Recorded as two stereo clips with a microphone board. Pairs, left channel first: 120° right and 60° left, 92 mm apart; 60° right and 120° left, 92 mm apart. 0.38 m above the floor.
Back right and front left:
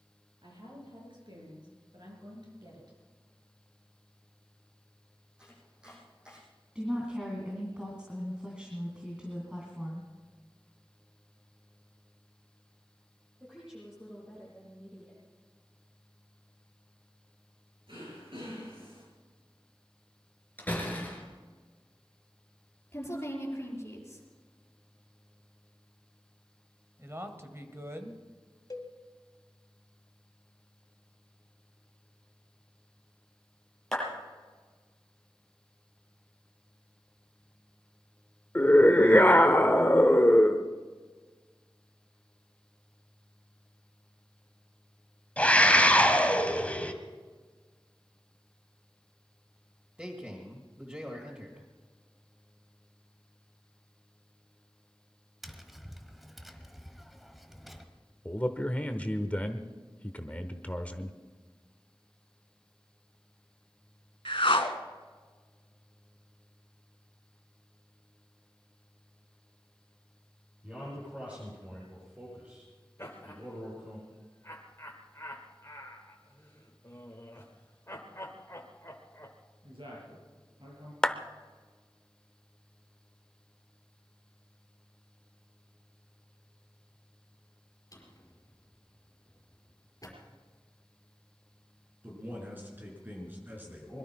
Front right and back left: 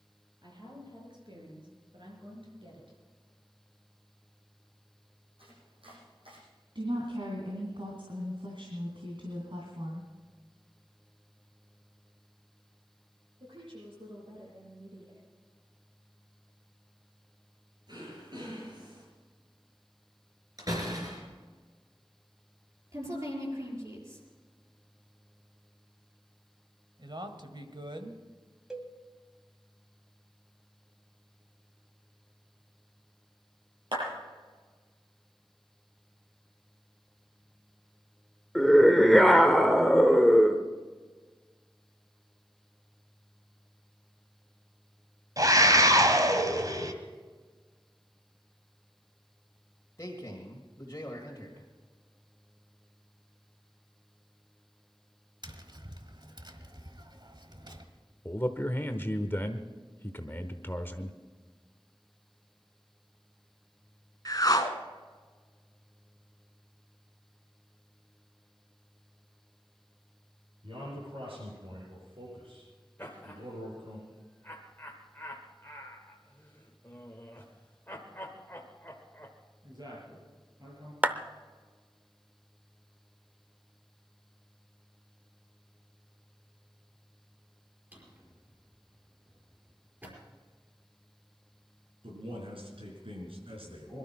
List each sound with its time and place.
0.4 s a woman speaking: 85° left, 7.5 m; by 3.0 s 100° left, 6.5 m
5.4 s chopping: 140° left, 6 m
6.8 s a woman speaking: 140° left, 3 m
13.4 s a woman speaking: 145° left, 9.5 m
17.9 s throat clearing: 80° left, 7.5 m
20.6 s a door slam: 170° left, 4 m
22.9 s a woman speaking: 175° left, 6 m
27.0 s a woman speaking: 115° left, 1.7 m
28.7 s a cowbell: 160° right, 1.6 m
33.9 s a clap: 155° left, 7.5 m
38.5 s a scream: 145° right, 0.8 m
45.4 s a scream: 165° left, 2 m
50.0 s a man speaking: 10° right, 1.9 m
55.4 s tapping: 150° left, 1.3 m
58.2 s a man speaking: 70° right, 0.9 m
64.2 s a whoosh: 105° right, 1.3 m
70.6 s a man speaking: 135° left, 8.5 m
73.0 s laughter: 105° right, 1.5 m
79.6 s a woman speaking: 80° left, 6 m
81.0 s a clap: 165° left, 0.7 m
87.9 s a drawer: 170° right, 5 m
92.0 s a man speaking: 130° left, 5 m